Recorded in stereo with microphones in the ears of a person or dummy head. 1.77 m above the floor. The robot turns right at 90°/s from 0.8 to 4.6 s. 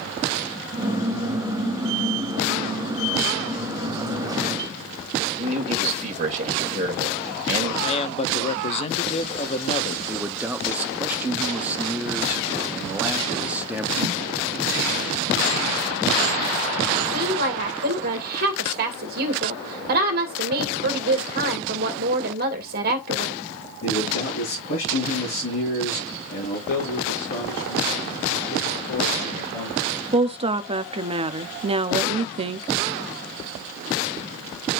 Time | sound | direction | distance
5.4 | a man speaking | 40° right (ahead or behind) | 1.8 m
7.8 | a man speaking | 30° left (ahead or behind) | 0.6 m
10.1 | a man speaking | 10° right (ahead or behind) | 0.9 m
14.0 | a thud | 55° right (ahead or behind) | 2.0 m
17.1 | a woman speaking | 55° right (ahead or behind) | 2 m
23.8 | a man speaking | 90° left | 8 m
26.7 | a man speaking | 85° left | 7.5 m
30.1 | a woman speaking | 30° right (ahead or behind) | 0.6 m